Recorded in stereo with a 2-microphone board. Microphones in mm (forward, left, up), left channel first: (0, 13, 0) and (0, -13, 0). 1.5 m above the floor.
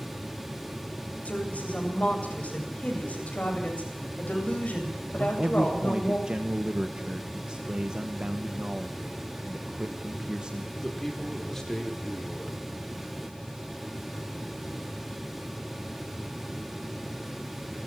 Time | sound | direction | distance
1.2 | a woman speaking | 55° left (ahead or behind) | 8 m
5.2 | a man speaking | 35° right (ahead or behind) | 1.2 m
10.8 | a man speaking | 10° left (ahead or behind) | 4.5 m